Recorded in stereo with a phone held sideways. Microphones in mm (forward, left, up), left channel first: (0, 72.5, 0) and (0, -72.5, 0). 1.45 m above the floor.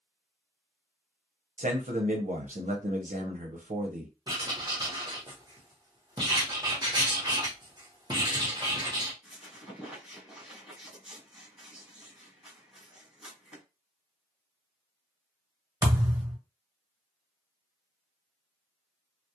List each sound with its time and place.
1.6 s a man speaking: 65° right (ahead or behind), 0.7 m
4.3 s writing: 30° right (ahead or behind), 1.0 m
9.2 s a squeak: 5° right (ahead or behind), 1.4 m
15.8 s a thud: 25° right (ahead or behind), 1.2 m